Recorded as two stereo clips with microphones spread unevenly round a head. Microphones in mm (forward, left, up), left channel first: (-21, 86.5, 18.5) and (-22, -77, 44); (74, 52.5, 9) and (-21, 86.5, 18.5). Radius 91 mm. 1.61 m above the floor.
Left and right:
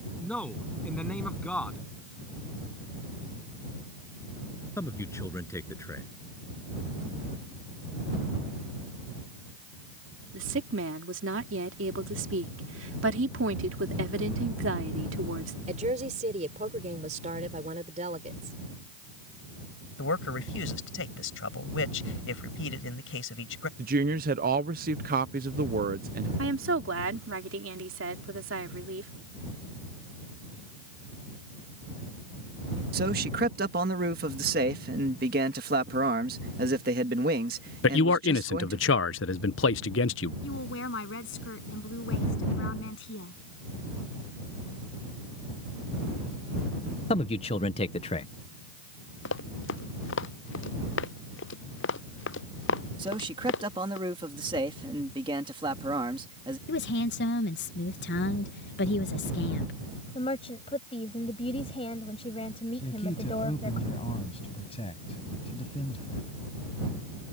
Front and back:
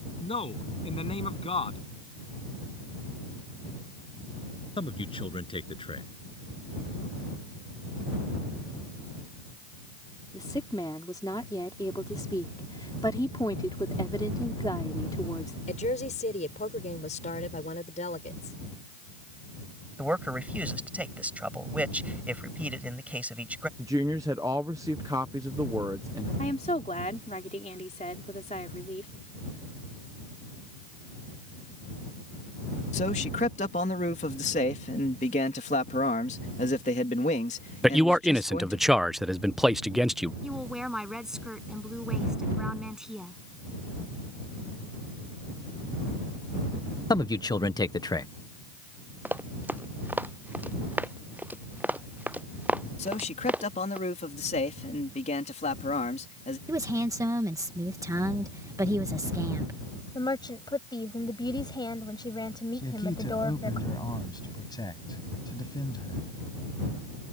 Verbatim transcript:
No, in the name of God. Some of you children take the tray. The sick man was not yet able to speak, but he pointed with evident anxiety towards... At Jersey City, a poker game was started by one of the delegates. The worker refuses to take this trouble, which, if repeated in the case of each... The juniors had all received copies of the words and... I am so glad, Raggedy Andy said with a sigh of relief. So she crept up on the roof of the safe and began to flap her arms, as if they had been wings. But you are innocent of the charge that has been placed against you. You will wear my red skirt and blue waist and brown mantilla. Some of you children take the tray. So she crept up on the roof of the safe and began to flap her arms, as... He was handsome and smooth-tongued, but he was a scamp. The merchant put these in the beauty's hand when she ran to meet him at the door of their... Her arms to protect, to defend her.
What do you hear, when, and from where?
0.2 s a man speaking: 5° left
4.8 s a man speaking: 15° left
10.3 s a woman speaking: 90° right
15.7 s a woman speaking: 35° right
20.0 s a man speaking: 85° left
23.8 s a woman speaking: 125° right
26.4 s a woman speaking: 75° right
32.9 s a man speaking: 50° right
37.8 s a man speaking: 75° left
40.4 s a woman speaking: 75° left
47.1 s a man speaking: 30° left
49.2 s running footsteps: 90° left; by 54.0 s 85° left
53.0 s a man speaking: 25° right
56.7 s a woman speaking: 100° left
60.1 s a woman speaking: 30° left
62.8 s a man speaking: 30° left